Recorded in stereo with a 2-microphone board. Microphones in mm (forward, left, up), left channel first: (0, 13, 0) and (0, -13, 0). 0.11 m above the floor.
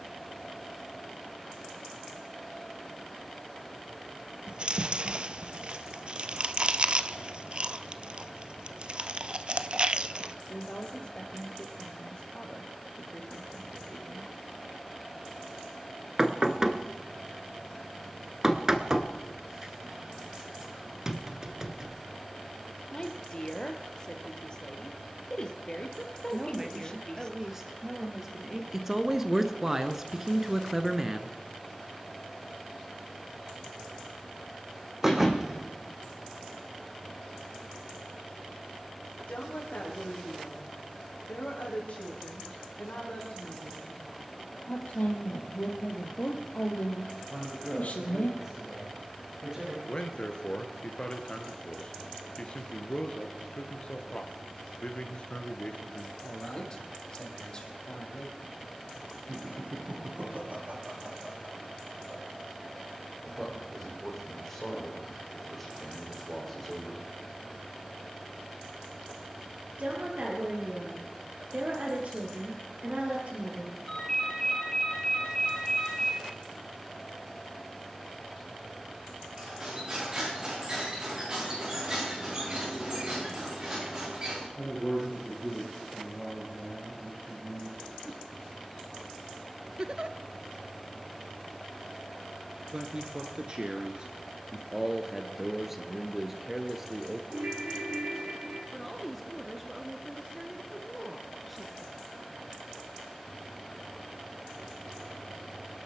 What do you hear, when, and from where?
4.5 s chewing: 40° right (ahead or behind), 0.6 m
10.5 s a woman speaking: 40° left (ahead or behind), 3 m
16.2 s knocking: 20° right (ahead or behind), 1.1 m
22.9 s a woman speaking: 30° left (ahead or behind), 2.0 m
26.3 s a woman speaking: 15° right (ahead or behind), 2 m
28.7 s a man speaking: 10° right (ahead or behind), 1.1 m
35.0 s a thud: 15° right (ahead or behind), 2.5 m
39.3 s a woman speaking: 75° left (ahead or behind), 5.5 m
44.7 s a woman speaking: 65° left (ahead or behind), 3 m
47.3 s a man speaking: 15° right (ahead or behind), 6.5 m
49.9 s a man speaking: 40° left (ahead or behind), 1.8 m
56.2 s a man speaking: 35° left (ahead or behind), 4.5 m
59.3 s laughter: 70° right (ahead or behind), 7 m
63.2 s a man speaking: 10° left (ahead or behind), 7.5 m
69.8 s a woman speaking: 60° right (ahead or behind), 3 m
73.9 s a ringtone: 15° left (ahead or behind), 6 m
79.4 s cutlery clinking: 30° right (ahead or behind), 8 m
84.5 s a man speaking: 25° right (ahead or behind), 7 m
88.0 s a whoosh: 35° right (ahead or behind), 1.8 m
89.8 s a giggle: 35° right (ahead or behind), 0.5 m
92.7 s a man speaking: 35° right (ahead or behind), 1.3 m
94.7 s a man speaking: 10° right (ahead or behind), 1.7 m
97.3 s a ringtone: 85° right, 6.5 m
98.7 s a woman speaking: centre (ahead or behind), 1.2 m